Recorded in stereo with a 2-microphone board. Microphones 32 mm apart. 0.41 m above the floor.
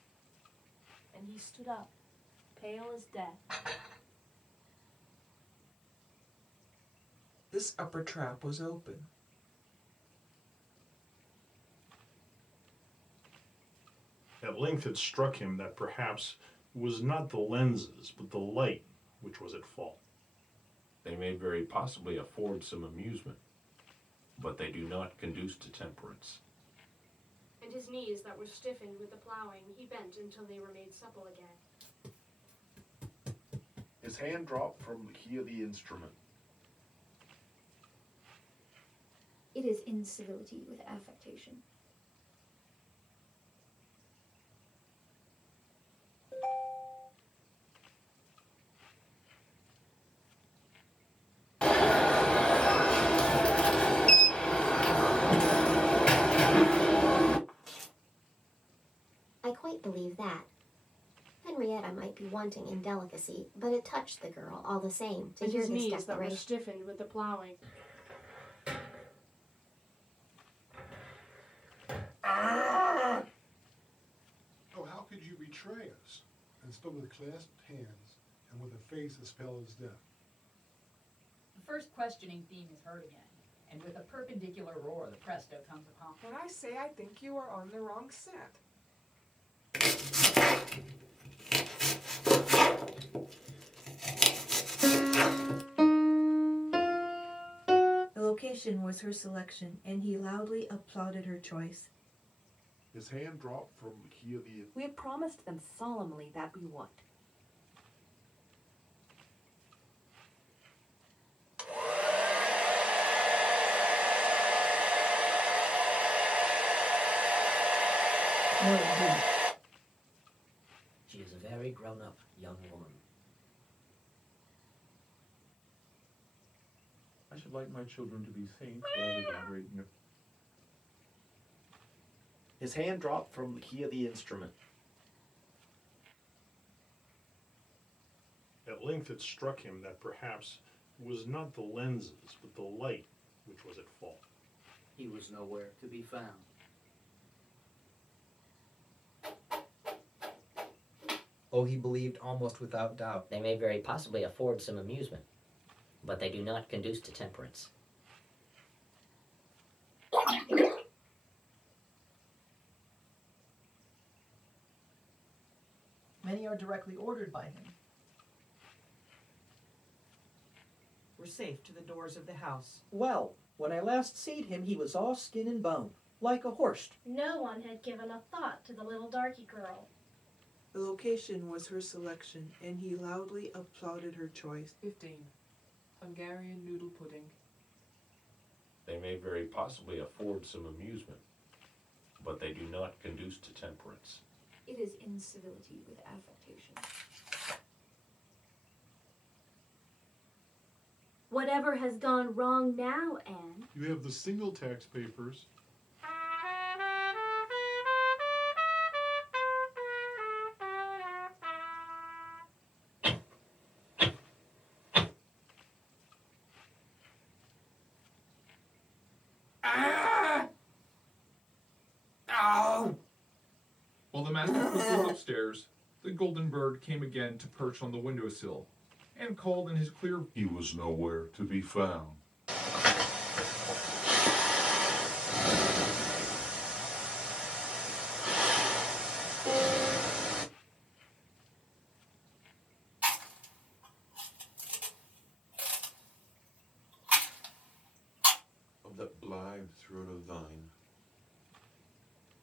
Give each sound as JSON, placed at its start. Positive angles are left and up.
{"t": 1.1, "sound": "a woman speaking", "side_deg": -45, "distance_m": 1.7}
{"t": 3.5, "sound": "dishes clattering", "side_deg": -25, "distance_m": 1.8}
{"t": 7.5, "sound": "a woman speaking", "side_deg": -10, "distance_m": 1.5}
{"t": 14.4, "sound": "a man speaking", "side_deg": -20, "distance_m": 0.9}
{"t": 21.1, "sound": "a man speaking", "side_deg": -40, "distance_m": 1.4}
{"t": 27.6, "sound": "a woman speaking", "side_deg": -55, "distance_m": 2.0}
{"t": 31.8, "sound": "tape being pulled", "side_deg": -35, "distance_m": 1.3}
{"t": 34.0, "sound": "a man speaking", "side_deg": -45, "distance_m": 1.6}
{"t": 39.5, "sound": "a woman speaking", "side_deg": -10, "distance_m": 1.3}
{"t": 46.3, "sound": "a ringtone", "side_deg": 25, "distance_m": 1.1}
{"t": 51.6, "sound": "an alarm", "side_deg": 30, "distance_m": 0.7}
{"t": 57.5, "sound": "footsteps", "side_deg": 5, "distance_m": 0.9}
{"t": 59.4, "sound": "a woman speaking", "side_deg": 30, "distance_m": 1.4}
{"t": 65.4, "sound": "a woman speaking", "side_deg": 5, "distance_m": 1.8}
{"t": 67.6, "sound": "a cupboard door", "side_deg": -35, "distance_m": 0.9}
{"t": 72.2, "sound": "a shout", "side_deg": 5, "distance_m": 1.7}
{"t": 74.7, "sound": "a man speaking", "side_deg": 15, "distance_m": 1.7}
{"t": 81.5, "sound": "a woman speaking", "side_deg": -20, "distance_m": 2.0}
{"t": 86.2, "sound": "a woman speaking", "side_deg": 5, "distance_m": 1.2}
{"t": 89.7, "sound": "chopping", "side_deg": 10, "distance_m": 0.5}
{"t": 94.8, "sound": "a piano", "side_deg": -15, "distance_m": 0.6}
{"t": 98.2, "sound": "a woman speaking", "side_deg": 50, "distance_m": 1.5}
{"t": 102.9, "sound": "a man speaking", "side_deg": 10, "distance_m": 0.8}
{"t": 104.8, "sound": "a woman speaking", "side_deg": -15, "distance_m": 1.2}
{"t": 111.6, "sound": "a hair dryer", "side_deg": -40, "distance_m": 0.7}
{"t": 118.5, "sound": "a woman speaking", "side_deg": -40, "distance_m": 1.4}
{"t": 121.1, "sound": "a man speaking", "side_deg": -40, "distance_m": 1.6}
{"t": 127.3, "sound": "a man speaking", "side_deg": 25, "distance_m": 1.6}
{"t": 128.8, "sound": "a cat meowing", "side_deg": 10, "distance_m": 0.6}
{"t": 132.6, "sound": "a man speaking", "side_deg": 0, "distance_m": 0.9}
{"t": 138.7, "sound": "a man speaking", "side_deg": 20, "distance_m": 0.9}
{"t": 145.0, "sound": "a man speaking", "side_deg": -55, "distance_m": 1.6}
{"t": 149.2, "sound": "a whoosh", "side_deg": -25, "distance_m": 0.8}
{"t": 151.5, "sound": "a man speaking", "side_deg": -20, "distance_m": 1.0}
{"t": 153.3, "sound": "a man speaking", "side_deg": 5, "distance_m": 0.9}
{"t": 160.1, "sound": "a splash", "side_deg": -50, "distance_m": 1.8}
{"t": 166.2, "sound": "a man speaking", "side_deg": -10, "distance_m": 2.0}
{"t": 171.2, "sound": "a man speaking", "side_deg": -25, "distance_m": 1.4}
{"t": 172.9, "sound": "a man speaking", "side_deg": -20, "distance_m": 1.2}
{"t": 177.1, "sound": "a woman speaking", "side_deg": -35, "distance_m": 1.6}
{"t": 180.7, "sound": "a woman speaking", "side_deg": 25, "distance_m": 0.8}
{"t": 184.8, "sound": "a woman speaking", "side_deg": 25, "distance_m": 1.5}
{"t": 188.9, "sound": "a man speaking", "side_deg": -45, "distance_m": 1.6}
{"t": 194.7, "sound": "a woman speaking", "side_deg": -5, "distance_m": 2.0}
{"t": 196.8, "sound": "tearing paper", "side_deg": -15, "distance_m": 0.7}
{"t": 201.3, "sound": "a woman speaking", "side_deg": -30, "distance_m": 1.2}
{"t": 203.7, "sound": "a man speaking", "side_deg": -20, "distance_m": 0.8}
{"t": 206.0, "sound": "a trumpet", "side_deg": -30, "distance_m": 0.7}
{"t": 213.0, "sound": "a whoosh", "side_deg": -55, "distance_m": 1.5}
{"t": 219.6, "sound": "a shout", "side_deg": 5, "distance_m": 0.9}
{"t": 224.1, "sound": "a man speaking", "side_deg": -25, "distance_m": 2.0}
{"t": 230.3, "sound": "a man speaking", "side_deg": 25, "distance_m": 1.5}
{"t": 232.5, "sound": "breathing", "side_deg": -40, "distance_m": 1.2}
{"t": 239.4, "sound": "a piano", "side_deg": -65, "distance_m": 0.7}
{"t": 243.0, "sound": "chewing", "side_deg": -50, "distance_m": 2.0}
{"t": 248.8, "sound": "a man speaking", "side_deg": 25, "distance_m": 1.5}